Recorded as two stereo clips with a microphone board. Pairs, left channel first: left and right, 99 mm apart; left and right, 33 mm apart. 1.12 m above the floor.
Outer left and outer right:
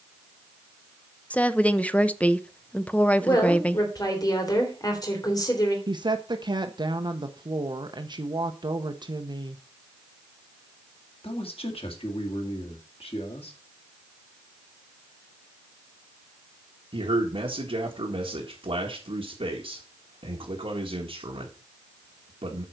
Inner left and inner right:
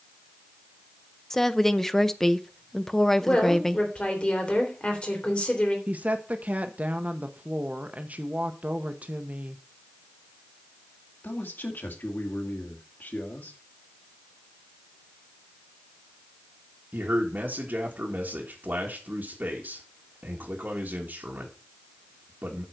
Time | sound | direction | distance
1.3 | a woman speaking | 15° left (ahead or behind) | 0.7 m
3.2 | a woman speaking | 40° left (ahead or behind) | 3 m
5.9 | a woman speaking | 50° right (ahead or behind) | 0.8 m
11.2 | a man speaking | 80° left | 2 m
16.9 | a man speaking | 70° right (ahead or behind) | 1.7 m